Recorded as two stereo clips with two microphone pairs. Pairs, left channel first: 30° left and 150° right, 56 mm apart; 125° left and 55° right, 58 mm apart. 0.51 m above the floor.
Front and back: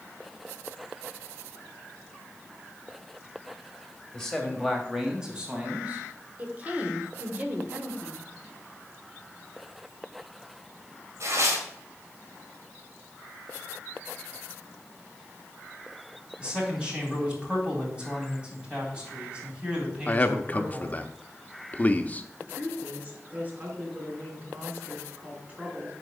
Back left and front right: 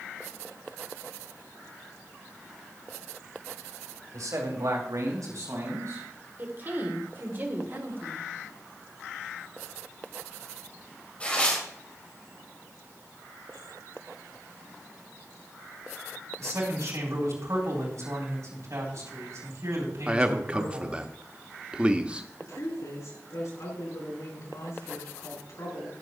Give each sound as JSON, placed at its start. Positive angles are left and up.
{"t": 4.1, "sound": "a man speaking", "azimuth_deg": -45, "distance_m": 2.0}
{"t": 6.4, "sound": "a woman speaking", "azimuth_deg": -95, "distance_m": 1.9}
{"t": 11.2, "sound": "tearing paper", "azimuth_deg": -170, "distance_m": 2.5}
{"t": 16.4, "sound": "a man speaking", "azimuth_deg": -80, "distance_m": 4.0}
{"t": 20.1, "sound": "a man speaking", "azimuth_deg": 5, "distance_m": 0.9}
{"t": 22.4, "sound": "a woman speaking", "azimuth_deg": 150, "distance_m": 5.5}